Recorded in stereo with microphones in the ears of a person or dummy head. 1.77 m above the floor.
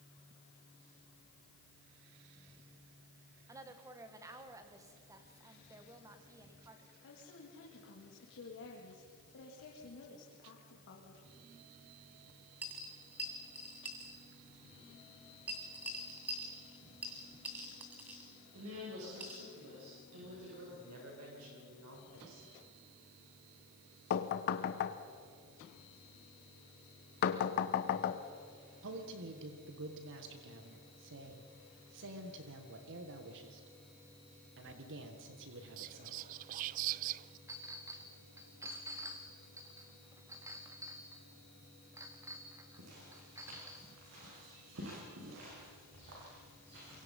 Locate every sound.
3.5 s a woman speaking: 20° right (ahead or behind), 1.9 m
7.0 s a woman speaking: 60° left (ahead or behind), 3 m
12.6 s a dropped coin: 5° right (ahead or behind), 2 m
18.5 s a woman speaking: 70° right (ahead or behind), 7 m
20.8 s a woman speaking: 85° right, 8.5 m
24.1 s knocking: 50° left (ahead or behind), 1.0 m
28.8 s a man speaking: 65° right (ahead or behind), 1.9 m
35.8 s whispering: 40° right (ahead or behind), 0.5 m
37.5 s a clink: 10° right (ahead or behind), 1.4 m
42.8 s footsteps: 75° right (ahead or behind), 8.5 m; by 47.1 s 55° right (ahead or behind), 8.5 m